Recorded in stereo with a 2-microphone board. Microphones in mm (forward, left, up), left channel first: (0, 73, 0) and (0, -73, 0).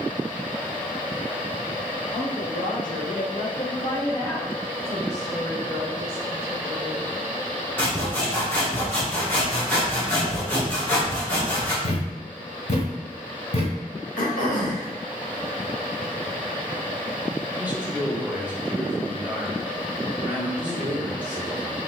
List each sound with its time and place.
2.1 s a woman speaking: 70° left (ahead or behind), 1.3 m; by 7.1 s 25° right (ahead or behind), 2.5 m
7.8 s sawing: 15° left (ahead or behind), 1.3 m
11.8 s a thud: 50° left (ahead or behind), 1.9 m
14.2 s throat clearing: 70° left (ahead or behind), 1.2 m
17.6 s a man speaking: 10° right (ahead or behind), 1.0 m
20.6 s a man speaking: 35° right (ahead or behind), 1.8 m